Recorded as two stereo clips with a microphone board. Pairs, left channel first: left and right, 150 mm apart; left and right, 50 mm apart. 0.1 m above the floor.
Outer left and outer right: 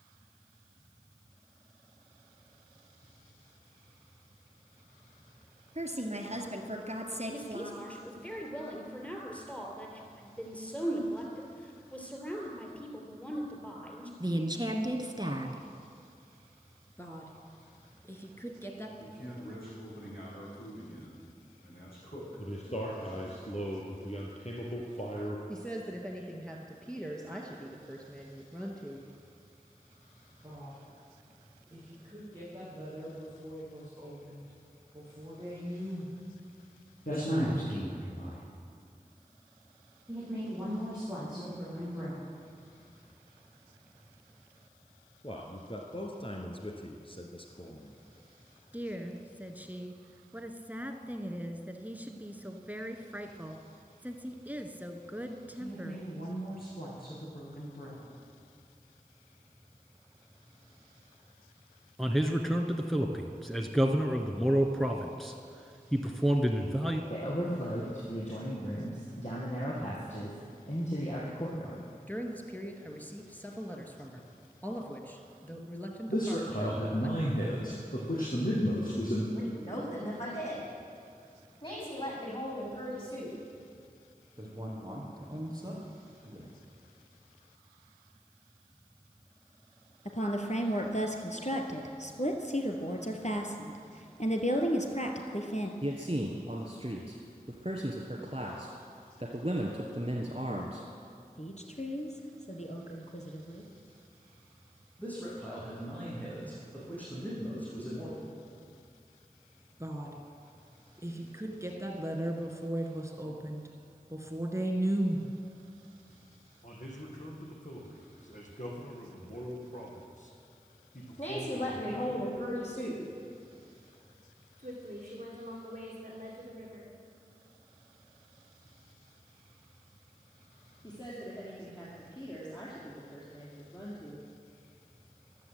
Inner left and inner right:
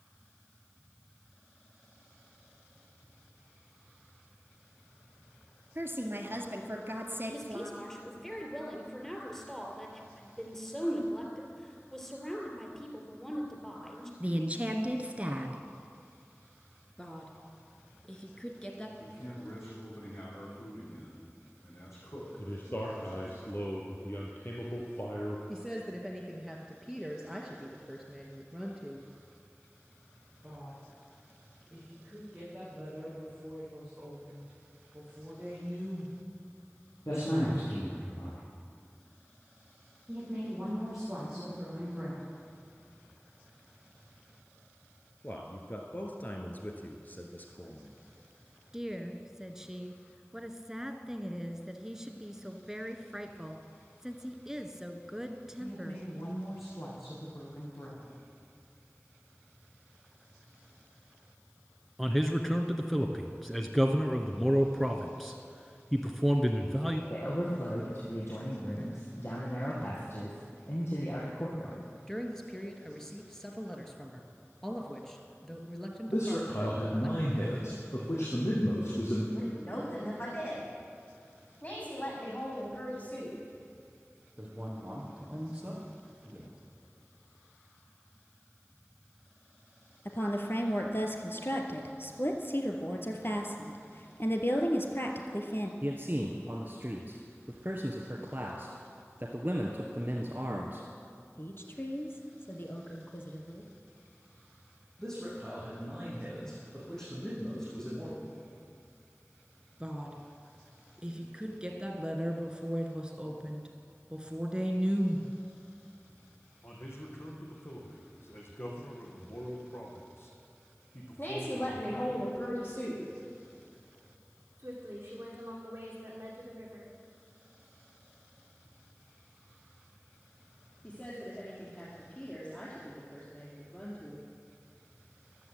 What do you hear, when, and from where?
5.8 s a woman speaking: 50° right (ahead or behind), 1.9 m
7.3 s a woman speaking: 10° left (ahead or behind), 2.5 m
14.2 s a woman speaking: 30° right (ahead or behind), 1.3 m
17.0 s a woman speaking: 15° left (ahead or behind), 1.8 m
19.0 s a man speaking: 75° left (ahead or behind), 7.5 m
22.4 s a man speaking: 45° left (ahead or behind), 2 m
25.5 s a woman speaking: 5° left (ahead or behind), 1.6 m
30.4 s a woman speaking: 20° right (ahead or behind), 7.5 m
37.0 s a man speaking: 75° left (ahead or behind), 5.5 m
40.1 s a woman speaking: 5° right (ahead or behind), 6.5 m
45.2 s a man speaking: 35° left (ahead or behind), 1.5 m
48.7 s a woman speaking: 10° right (ahead or behind), 1.1 m
55.6 s a woman speaking: 75° left (ahead or behind), 7.5 m
62.0 s a man speaking: centre (ahead or behind), 1.1 m
67.1 s a man speaking: 50° left (ahead or behind), 3 m
72.1 s a man speaking: 10° left (ahead or behind), 2.0 m
76.1 s a man speaking: 70° left (ahead or behind), 3.5 m
79.3 s a woman speaking: 50° left (ahead or behind), 7 m
81.6 s a woman speaking: 35° left (ahead or behind), 6.5 m
84.4 s a man speaking: 25° right (ahead or behind), 4 m
90.0 s a woman speaking: 50° left (ahead or behind), 1.9 m
95.8 s a man speaking: 40° right (ahead or behind), 1.5 m
101.4 s a woman speaking: 50° left (ahead or behind), 2.5 m
105.0 s a man speaking: 10° left (ahead or behind), 5 m
109.8 s a woman speaking: 20° right (ahead or behind), 1.7 m
116.6 s a man speaking: 55° left (ahead or behind), 4 m
121.2 s a woman speaking: 45° left (ahead or behind), 5.5 m
124.6 s a woman speaking: 50° right (ahead or behind), 6.5 m
130.8 s a woman speaking: 25° left (ahead or behind), 3 m